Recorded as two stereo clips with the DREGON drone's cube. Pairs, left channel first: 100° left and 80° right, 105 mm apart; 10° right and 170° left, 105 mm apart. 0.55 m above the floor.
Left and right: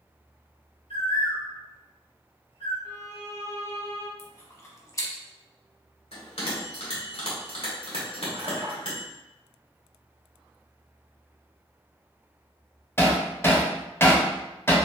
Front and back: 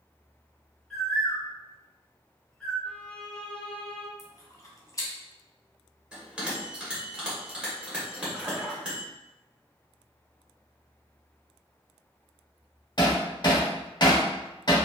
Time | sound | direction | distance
0.9 | a bird | 75° left | 1.0 m
2.9 | a violin | 60° left | 0.5 m
4.2 | chewing | 40° left | 0.8 m
6.1 | a bell | 90° left | 1.7 m
8.3 | a splash | 100° right | 1.2 m
13.0 | hammering | 35° left | 0.8 m